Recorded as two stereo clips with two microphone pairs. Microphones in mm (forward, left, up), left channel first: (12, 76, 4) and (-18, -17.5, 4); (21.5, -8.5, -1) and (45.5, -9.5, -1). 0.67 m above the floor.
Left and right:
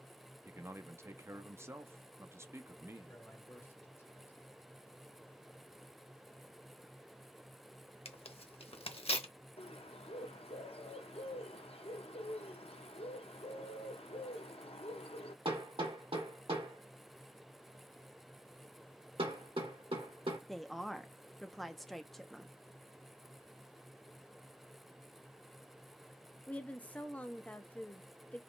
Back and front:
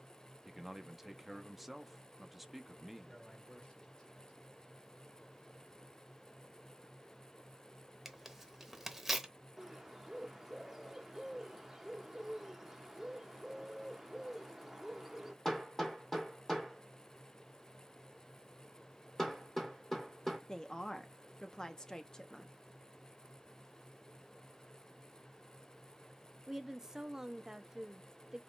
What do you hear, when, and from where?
0.5 s a man speaking: 70° right, 0.5 m
3.1 s a man speaking: 135° left, 1.9 m
8.1 s tearing paper: 75° left, 0.8 m
9.6 s a bird: 70° left, 0.6 m
15.4 s hammering: 110° right, 2 m
20.5 s a woman speaking: 155° left, 0.5 m
26.5 s a woman speaking: 25° left, 0.5 m